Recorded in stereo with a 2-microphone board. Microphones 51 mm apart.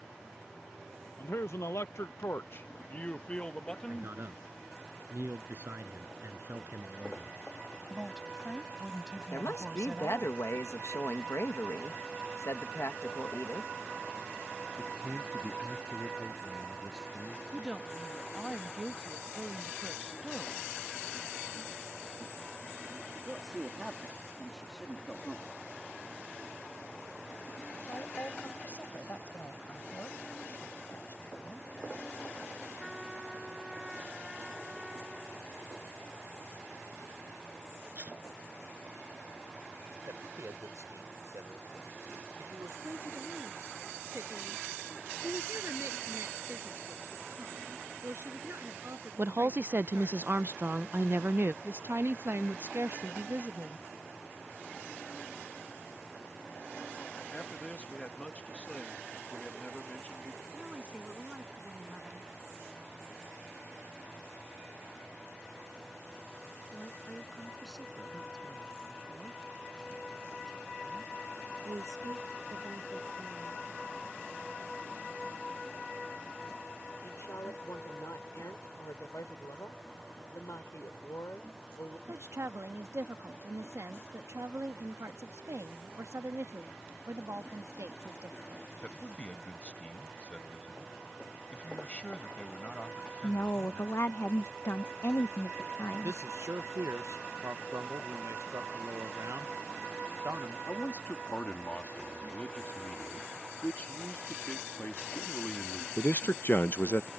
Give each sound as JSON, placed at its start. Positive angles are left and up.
{"t": 1.2, "sound": "a man speaking", "side_deg": 55}
{"t": 3.9, "sound": "a man speaking", "side_deg": -50}
{"t": 7.9, "sound": "a woman speaking", "side_deg": 5}
{"t": 9.3, "sound": "a woman speaking", "side_deg": 60}
{"t": 14.8, "sound": "a man speaking", "side_deg": -15}
{"t": 17.5, "sound": "a woman speaking", "side_deg": -15}
{"t": 23.1, "sound": "a man speaking", "side_deg": 5}
{"t": 27.9, "sound": "a woman speaking", "side_deg": 40}
{"t": 32.8, "sound": "a trumpet", "side_deg": -10}
{"t": 38.0, "sound": "tape being pulled", "side_deg": -35}
{"t": 40.1, "sound": "a man speaking", "side_deg": -85}
{"t": 42.8, "sound": "a woman speaking", "side_deg": -55}
{"t": 49.2, "sound": "a woman speaking", "side_deg": -45}
{"t": 51.6, "sound": "a woman speaking", "side_deg": -50}
{"t": 57.3, "sound": "a man speaking", "side_deg": 25}
{"t": 60.5, "sound": "a woman speaking", "side_deg": -25}
{"t": 66.7, "sound": "a woman speaking", "side_deg": 10}
{"t": 71.7, "sound": "a woman speaking", "side_deg": -80}
{"t": 77.0, "sound": "a woman speaking", "side_deg": 65}
{"t": 82.1, "sound": "a woman speaking", "side_deg": -70}
{"t": 88.8, "sound": "a man speaking", "side_deg": 25}
{"t": 93.2, "sound": "a woman speaking", "side_deg": 55}
{"t": 96.0, "sound": "a man speaking", "side_deg": -65}
{"t": 100.7, "sound": "a man speaking", "side_deg": 35}
{"t": 106.0, "sound": "a man speaking", "side_deg": 40}